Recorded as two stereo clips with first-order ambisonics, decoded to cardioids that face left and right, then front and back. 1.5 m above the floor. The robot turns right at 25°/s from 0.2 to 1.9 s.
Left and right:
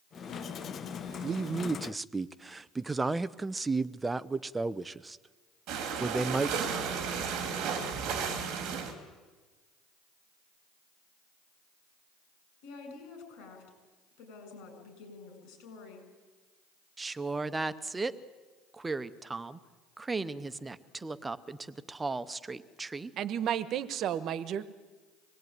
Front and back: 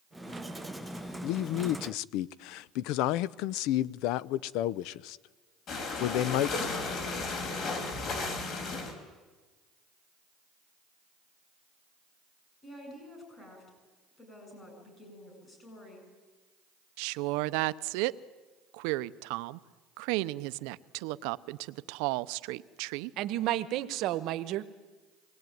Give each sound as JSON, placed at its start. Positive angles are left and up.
{"t": 1.2, "sound": "a man speaking", "azimuth_deg": -30, "distance_m": 0.6}
{"t": 5.7, "sound": "breathing", "azimuth_deg": -55, "distance_m": 3.5}
{"t": 12.6, "sound": "a woman speaking", "azimuth_deg": 70, "distance_m": 8.0}
{"t": 17.0, "sound": "a woman speaking", "azimuth_deg": -170, "distance_m": 0.7}
{"t": 23.2, "sound": "a woman speaking", "azimuth_deg": -140, "distance_m": 1.1}